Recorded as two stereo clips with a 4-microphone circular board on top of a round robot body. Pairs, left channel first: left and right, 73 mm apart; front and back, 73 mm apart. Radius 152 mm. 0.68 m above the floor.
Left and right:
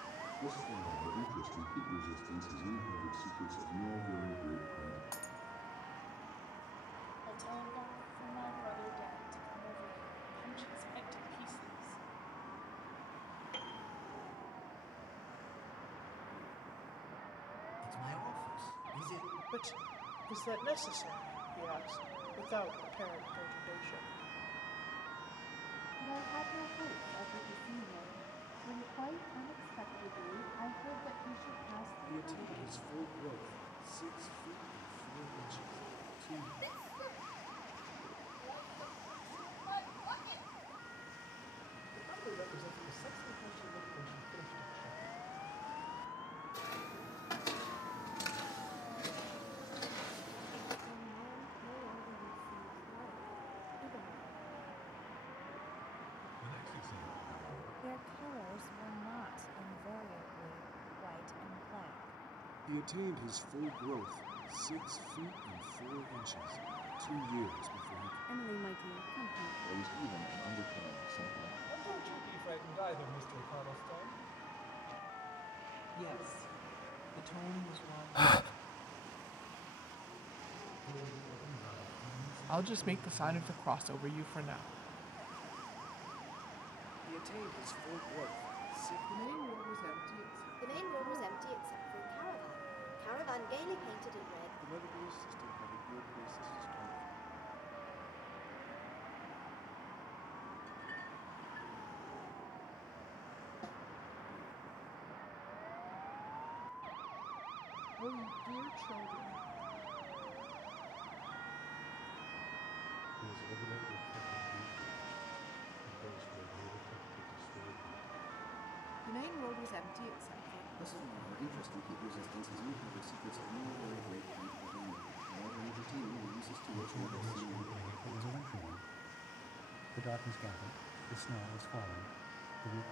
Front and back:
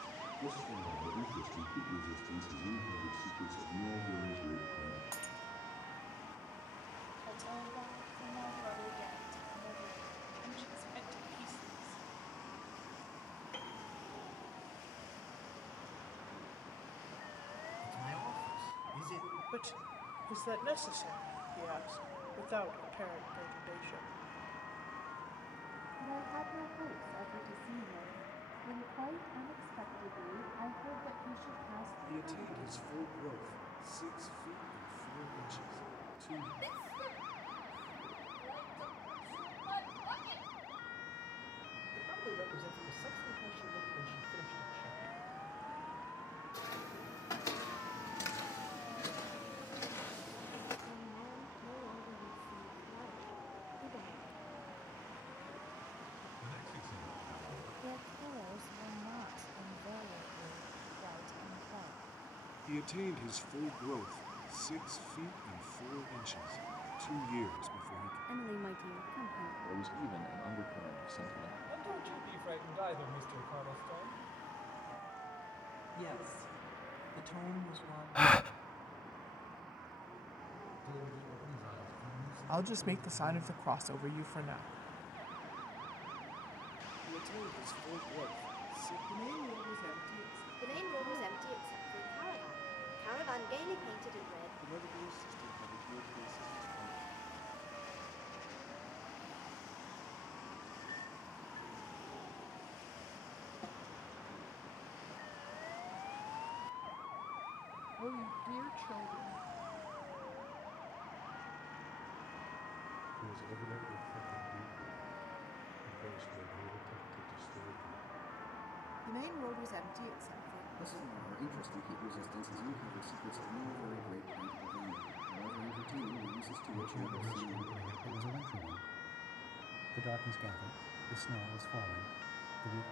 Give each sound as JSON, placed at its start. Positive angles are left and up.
{"t": 0.4, "sound": "a man speaking", "azimuth_deg": 55, "distance_m": 9.5}
{"t": 5.1, "sound": "breaking glass", "azimuth_deg": 135, "distance_m": 1.9}
{"t": 7.2, "sound": "a woman speaking", "azimuth_deg": 90, "distance_m": 5.5}
{"t": 13.5, "sound": "a piano", "azimuth_deg": 60, "distance_m": 10.0}
{"t": 17.8, "sound": "a man speaking", "azimuth_deg": 105, "distance_m": 6.0}
{"t": 19.5, "sound": "a woman speaking", "azimuth_deg": 120, "distance_m": 2.5}
{"t": 26.0, "sound": "a woman speaking", "azimuth_deg": 130, "distance_m": 2.5}
{"t": 32.1, "sound": "a man speaking", "azimuth_deg": 90, "distance_m": 7.0}
{"t": 36.6, "sound": "a woman speaking", "azimuth_deg": 50, "distance_m": 1.1}
{"t": 41.9, "sound": "a man speaking", "azimuth_deg": 105, "distance_m": 3.5}
{"t": 46.5, "sound": "footsteps", "azimuth_deg": 45, "distance_m": 5.5}
{"t": 50.9, "sound": "a woman speaking", "azimuth_deg": 65, "distance_m": 3.5}
{"t": 56.4, "sound": "a man speaking", "azimuth_deg": 110, "distance_m": 9.5}
{"t": 57.8, "sound": "a woman speaking", "azimuth_deg": 175, "distance_m": 0.8}
{"t": 62.7, "sound": "a man speaking", "azimuth_deg": -75, "distance_m": 1.1}
{"t": 68.3, "sound": "a woman speaking", "azimuth_deg": 135, "distance_m": 0.6}
{"t": 69.6, "sound": "a man speaking", "azimuth_deg": 85, "distance_m": 1.5}
{"t": 71.7, "sound": "a man speaking", "azimuth_deg": 115, "distance_m": 4.5}
{"t": 76.0, "sound": "a woman speaking", "azimuth_deg": 70, "distance_m": 6.0}
{"t": 78.2, "sound": "a gasp", "azimuth_deg": 75, "distance_m": 0.6}
{"t": 80.5, "sound": "a man speaking", "azimuth_deg": 110, "distance_m": 9.0}
{"t": 82.5, "sound": "a woman speaking", "azimuth_deg": -155, "distance_m": 0.8}
{"t": 87.1, "sound": "a man speaking", "azimuth_deg": 10, "distance_m": 1.7}
{"t": 89.1, "sound": "a woman speaking", "azimuth_deg": 60, "distance_m": 7.5}
{"t": 90.6, "sound": "a woman speaking", "azimuth_deg": 100, "distance_m": 3.5}
{"t": 94.6, "sound": "a man speaking", "azimuth_deg": -15, "distance_m": 1.7}
{"t": 100.7, "sound": "a clink", "azimuth_deg": 30, "distance_m": 3.5}
{"t": 103.6, "sound": "a snare drum", "azimuth_deg": 60, "distance_m": 2.5}
{"t": 108.0, "sound": "a woman speaking", "azimuth_deg": 65, "distance_m": 1.9}
{"t": 113.2, "sound": "a man speaking", "azimuth_deg": 90, "distance_m": 3.5}
{"t": 119.1, "sound": "a woman speaking", "azimuth_deg": 135, "distance_m": 2.0}
{"t": 120.8, "sound": "a man speaking", "azimuth_deg": 65, "distance_m": 8.0}
{"t": 126.7, "sound": "a man speaking", "azimuth_deg": 105, "distance_m": 6.0}
{"t": 128.0, "sound": "a man speaking", "azimuth_deg": 135, "distance_m": 1.7}